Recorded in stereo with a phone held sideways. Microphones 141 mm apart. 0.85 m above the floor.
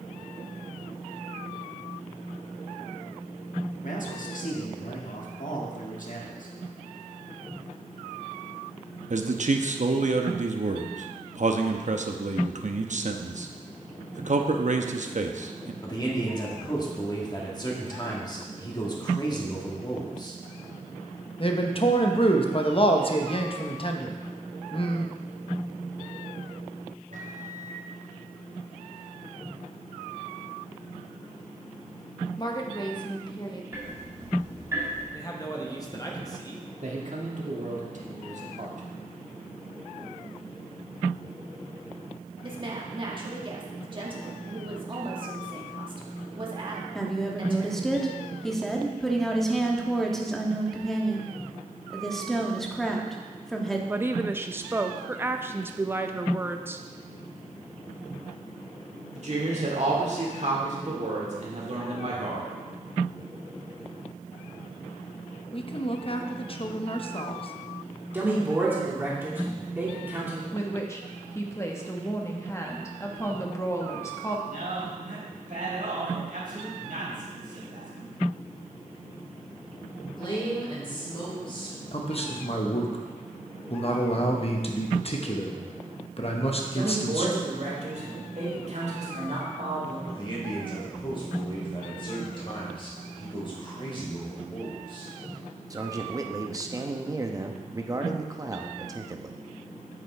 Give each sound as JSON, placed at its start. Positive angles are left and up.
{"t": 3.8, "sound": "a man speaking", "side_deg": 65, "distance_m": 1.5}
{"t": 9.1, "sound": "a man speaking", "side_deg": -60, "distance_m": 0.8}
{"t": 15.8, "sound": "a man speaking", "side_deg": 30, "distance_m": 1.6}
{"t": 21.4, "sound": "a man speaking", "side_deg": 40, "distance_m": 0.9}
{"t": 27.1, "sound": "a microwave", "side_deg": -60, "distance_m": 1.3}
{"t": 32.4, "sound": "a woman speaking", "side_deg": 30, "distance_m": 1.2}
{"t": 33.7, "sound": "ticking", "side_deg": -20, "distance_m": 2.0}
{"t": 35.1, "sound": "a man speaking", "side_deg": 25, "distance_m": 1.3}
{"t": 36.8, "sound": "a man speaking", "side_deg": -60, "distance_m": 1.6}
{"t": 42.4, "sound": "a woman speaking", "side_deg": -35, "distance_m": 1.7}
{"t": 47.0, "sound": "a woman speaking", "side_deg": 0, "distance_m": 1.2}
{"t": 53.9, "sound": "a woman speaking", "side_deg": -15, "distance_m": 0.5}
{"t": 59.1, "sound": "a woman speaking", "side_deg": -55, "distance_m": 2.5}
{"t": 65.5, "sound": "a woman speaking", "side_deg": 40, "distance_m": 0.7}
{"t": 68.1, "sound": "a man speaking", "side_deg": -15, "distance_m": 2.5}
{"t": 70.5, "sound": "a woman speaking", "side_deg": 20, "distance_m": 1.3}
{"t": 74.5, "sound": "a man speaking", "side_deg": -75, "distance_m": 4.0}
{"t": 80.2, "sound": "a woman speaking", "side_deg": 35, "distance_m": 3.0}
{"t": 81.9, "sound": "a man speaking", "side_deg": 45, "distance_m": 1.1}
{"t": 86.7, "sound": "a man speaking", "side_deg": -55, "distance_m": 3.5}
{"t": 90.1, "sound": "a man speaking", "side_deg": 35, "distance_m": 3.5}
{"t": 95.7, "sound": "a man speaking", "side_deg": -25, "distance_m": 0.8}